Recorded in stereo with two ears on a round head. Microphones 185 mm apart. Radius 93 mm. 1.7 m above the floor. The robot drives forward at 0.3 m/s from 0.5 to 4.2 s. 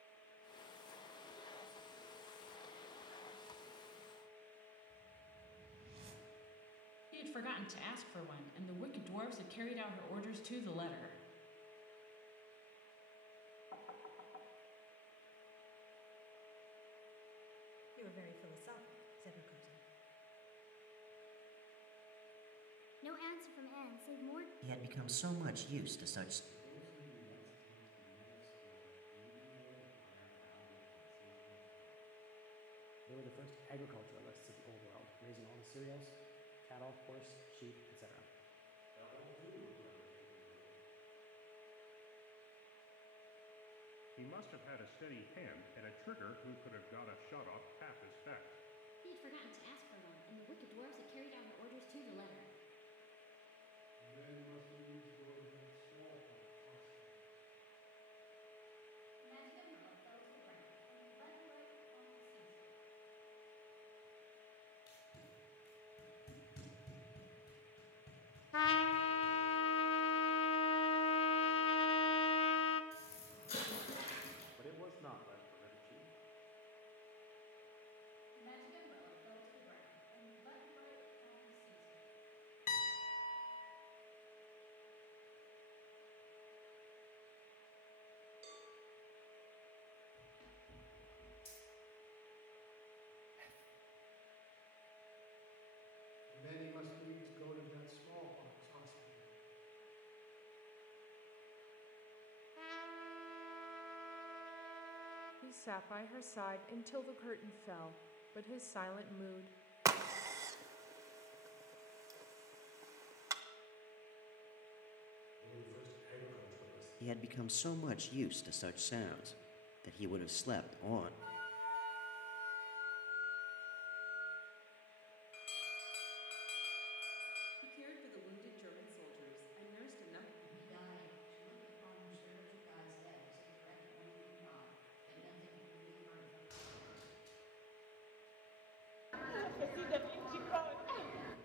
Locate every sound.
4.9 s a whoosh: 30° right (ahead or behind), 2.5 m
7.1 s a woman speaking: 40° left (ahead or behind), 1.7 m
13.7 s knocking: 55° left (ahead or behind), 1.2 m
18.0 s a woman speaking: 40° left (ahead or behind), 1.1 m
23.0 s a woman speaking: 75° left (ahead or behind), 0.8 m
24.6 s a man speaking: 45° right (ahead or behind), 1.0 m
26.5 s a man speaking: 35° left (ahead or behind), 4.5 m
33.1 s a man speaking: 10° left (ahead or behind), 0.9 m
39.0 s a man speaking: 40° left (ahead or behind), 6.5 m
44.2 s a man speaking: 55° left (ahead or behind), 0.7 m
49.0 s a woman speaking: 35° left (ahead or behind), 1.5 m
54.0 s a man speaking: 80° left, 4.5 m
59.2 s a woman speaking: 10° right (ahead or behind), 9.5 m
64.9 s tape being pulled: 50° left (ahead or behind), 8.5 m
68.5 s a trumpet: 65° left (ahead or behind), 0.7 m
72.9 s an explosion: 30° left (ahead or behind), 5.5 m
74.6 s a man speaking: centre (ahead or behind), 1.4 m
78.3 s a woman speaking: 20° left (ahead or behind), 7 m
82.7 s a piano: 60° left (ahead or behind), 2 m
88.4 s a cowbell: 30° right (ahead or behind), 4 m
90.1 s running footsteps: 75° left (ahead or behind), 8.5 m; by 91.3 s 70° left (ahead or behind), 8 m
91.5 s keys jangling: 30° left (ahead or behind), 5.5 m
93.4 s whispering: 10° right (ahead or behind), 0.6 m
96.3 s a man speaking: 80° left, 4.5 m
102.6 s a trumpet: 5° left (ahead or behind), 1.0 m
105.4 s a woman speaking: 10° left (ahead or behind), 0.5 m
109.8 s a crack: 15° right (ahead or behind), 0.6 m
115.4 s a man speaking: 40° left (ahead or behind), 7 m
117.0 s a man speaking: 40° left (ahead or behind), 0.5 m
121.2 s a flute: 15° right (ahead or behind), 8.5 m
125.3 s an alarm: 30° left (ahead or behind), 1.9 m
127.6 s a woman speaking: 65° left (ahead or behind), 3 m
130.4 s a woman speaking: 10° left (ahead or behind), 8.5 m
136.5 s a gunshot: 80° left, 5 m
139.1 s laughter: 10° left (ahead or behind), 1.2 m